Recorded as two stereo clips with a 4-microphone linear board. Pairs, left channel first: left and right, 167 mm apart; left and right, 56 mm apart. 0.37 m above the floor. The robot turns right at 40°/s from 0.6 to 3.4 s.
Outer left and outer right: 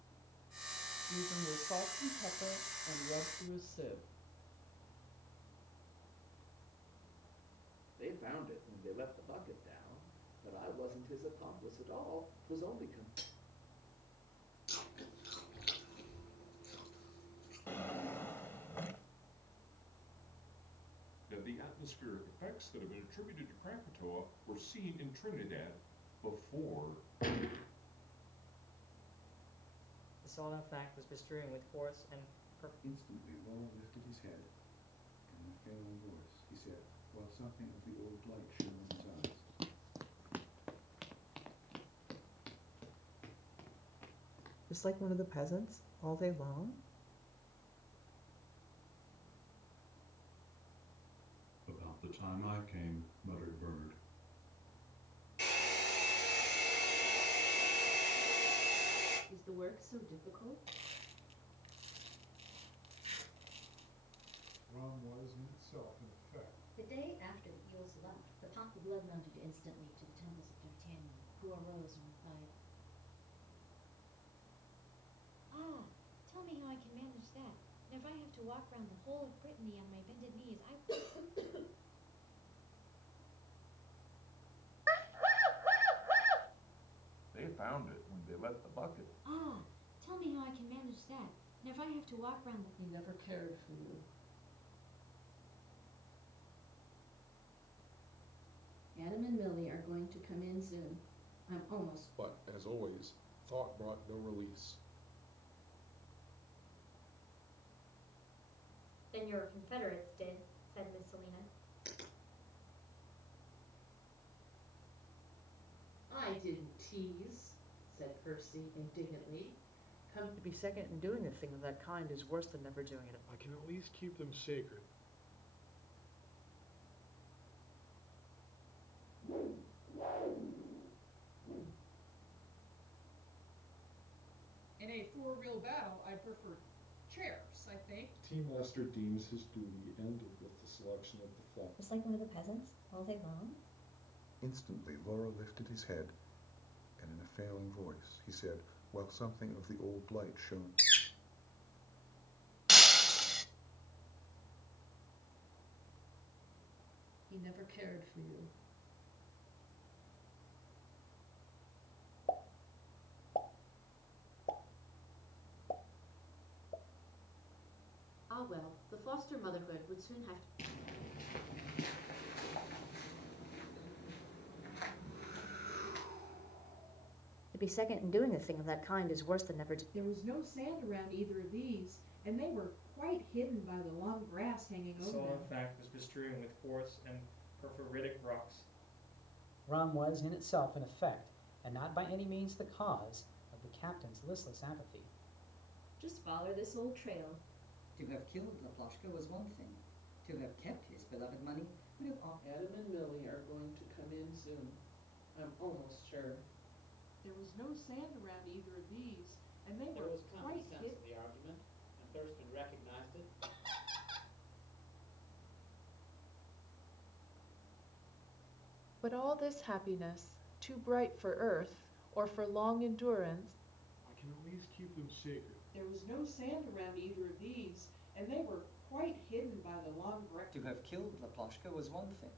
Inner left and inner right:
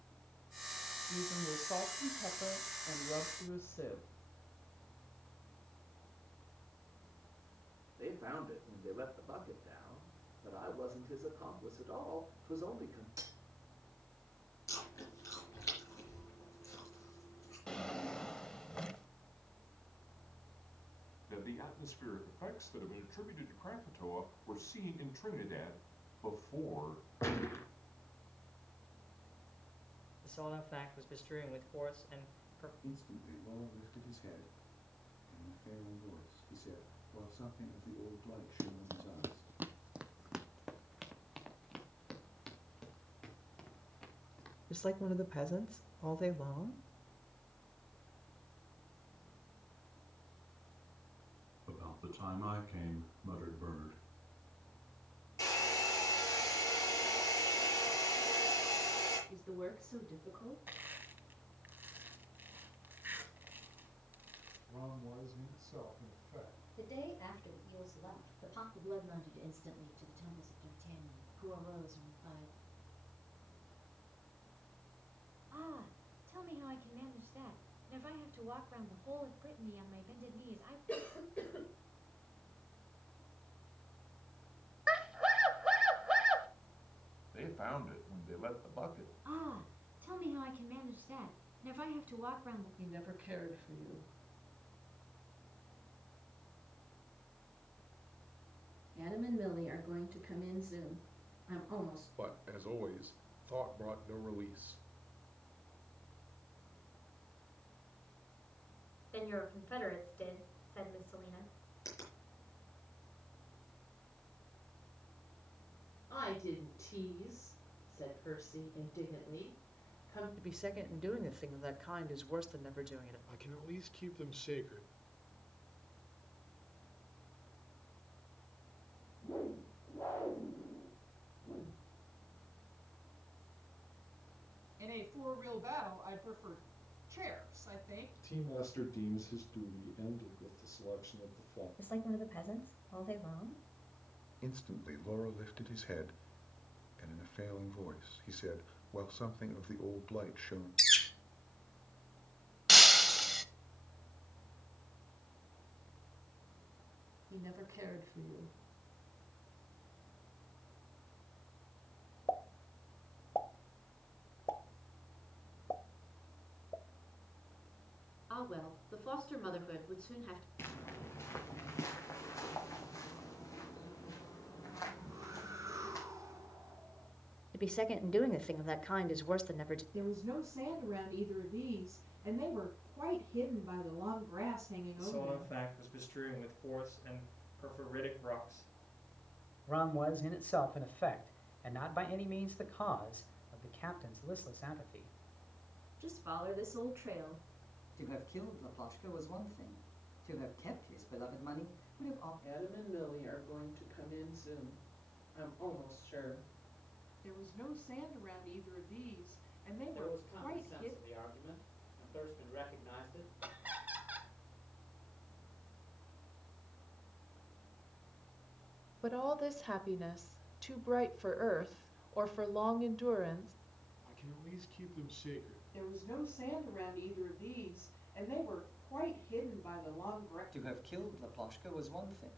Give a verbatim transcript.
Season with salt and pepper and rub through a sieve. They found it when they let the bucket down, but I wasn't his accomplice at all. It was only con- that the atmospheric effects that have been attributed to Krakatoa were seen in Trinidad before. The Solon fact was bestrewn with quartz and per- Instantly, Roland lifted his head, and in a failing voice, he said, while something of the old light shone in his eyes, just like one of the peasants, all day long? About the time I came, muttered Bernard. Is the work so difficult? Long was in itself, in effect. The day after the eels left, the pop of blood mounted instantly to the temples of D'Artagnan, who arose and replied, Ah, tell me how I can manage that. And if I have to walk round the whole of Brittany on my bended knees, I... They found it when they let the bucket. Ah, tell me how I can manage that. And if I have to walk round the... He never cared for you. Adam and Millie are going to come in soon. I'm almost... But, as always, thought brought no release. Then your Confederates did, said Miss Selina. I didn't tease, said Percy indignantly. Come to be second in doing a thing of that kind is worse than never doing it. I can at least keep them sacred. In a four-wheel battle, I'd prefer chairs, I think. Team Master deems his duty ended with the selection of the flag. Just like one of the peasants, all day long? Instantly, Laura lifted his head, and in a failing voice, he said, while something of the old light shone. He never cared for you. Ah well, the foster motherhood would soon have to... To be second in doing a thing of that kind is worse than never... There was no sand around either of these, and they were quite hidden by the long grass hanging over them. The soil, in fact, was bestrewn with quartz and porphyritic rocks. Rum was in itself an effect, and not by any means the cause, of the captain's listless apathy. Just follow this old trail. To have killed Lapashka was one thing. To have kept his beloved money would have all... Adam and Millie are going to come in soon. I'm almost sure. There was no sand around either of these, and they were quite hid... There was common sense in the argument, and Thurston recognized it. But all this happiness, too bright for earth, or for long endurance... I can at least keep them sacred. There was no sand around either of these, and they were quite hidden by the long grass. To have killed Lapashka was one thing.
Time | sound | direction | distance
1.0 | a woman speaking | 15° right | 1.2 m
8.0 | a man speaking | 45° right (ahead or behind) | 5 m
13.2 | cutlery clinking | 80° right | 2 m
14.7 | chewing | 65° left (ahead or behind) | 5.5 m
17.7 | a drawer | 10° left (ahead or behind) | 0.6 m
21.3 | a man speaking | 65° left (ahead or behind) | 2.5 m
27.2 | a gunshot | 50° left (ahead or behind) | 2.5 m
30.2 | a man speaking | 20° left (ahead or behind) | 1.0 m
32.8 | a man speaking | 65° left (ahead or behind) | 6 m
38.6 | running footsteps | 50° right (ahead or behind) | 0.7 m
44.7 | a woman speaking | 15° left (ahead or behind) | 0.8 m
51.7 | a man speaking | 70° right (ahead or behind) | 4 m
55.4 | a hair dryer | 80° left | 6.5 m
59.3 | a woman speaking | centre (ahead or behind) | 3 m
60.7 | crushing | 40° right (ahead or behind) | 1.3 m
64.7 | a man speaking | 75° right (ahead or behind) | 5.5 m
66.8 | a woman speaking | 70° left (ahead or behind) | 8 m
68.8 | a woman speaking | 50° right (ahead or behind) | 4 m
75.5 | a woman speaking | 40° right (ahead or behind) | 1.4 m
80.9 | a cough | 25° left (ahead or behind) | 1.9 m
84.9 | a scream | 15° right (ahead or behind) | 1.7 m
87.3 | a man speaking | 10° left (ahead or behind) | 2 m
89.2 | a woman speaking | 30° right (ahead or behind) | 3 m
92.8 | a woman speaking | 25° right (ahead or behind) | 3 m
99.0 | a woman speaking | 30° right (ahead or behind) | 4 m
102.2 | a man speaking | 30° right (ahead or behind) | 1.4 m
109.1 | a woman speaking | 35° left (ahead or behind) | 5 m
111.8 | a finger snap | 70° left (ahead or behind) | 5 m
116.1 | a woman speaking | 65° left (ahead or behind) | 4 m
120.4 | a woman speaking | 10° right (ahead or behind) | 1.2 m
123.3 | a man speaking | 10° left (ahead or behind) | 0.9 m
129.2 | a whoosh | 45° left (ahead or behind) | 5.5 m
134.8 | a woman speaking | 65° right (ahead or behind) | 2.5 m
138.2 | a man speaking | 70° left (ahead or behind) | 5 m
141.8 | a woman speaking | 35° left (ahead or behind) | 1.9 m
144.4 | a man speaking | 20° left (ahead or behind) | 1.1 m
150.8 | a bird | 10° left (ahead or behind) | 1.1 m
152.7 | breaking glass | centre (ahead or behind) | 0.5 m
157.3 | a woman speaking | 65° right (ahead or behind) | 2 m
162.3 | a pop | 50° left (ahead or behind) | 0.7 m
168.3 | a woman speaking | 20° left (ahead or behind) | 3.5 m
170.6 | footsteps | 45° left (ahead or behind) | 2.5 m
175.0 | a whoosh | 65° right (ahead or behind) | 3 m
177.5 | a woman speaking | 15° left (ahead or behind) | 0.8 m
179.9 | a woman speaking | 65° right (ahead or behind) | 3.5 m
185.0 | a man speaking | 60° left (ahead or behind) | 4.5 m
189.7 | a man speaking | 30° left (ahead or behind) | 1.4 m
196.0 | a woman speaking | 45° right (ahead or behind) | 4 m
198.0 | a man speaking | 70° left (ahead or behind) | 3.5 m
202.4 | a woman speaking | 50° left (ahead or behind) | 7 m
207.2 | a woman speaking | 25° left (ahead or behind) | 3.5 m
209.9 | a man speaking | 45° left (ahead or behind) | 7 m
213.4 | laughter | 30° right (ahead or behind) | 1.5 m
219.0 | a woman speaking | centre (ahead or behind) | 1.0 m
224.1 | a man speaking | 10° left (ahead or behind) | 2.5 m
225.7 | a woman speaking | 45° left (ahead or behind) | 8 m
230.5 | a man speaking | centre (ahead or behind) | 2.5 m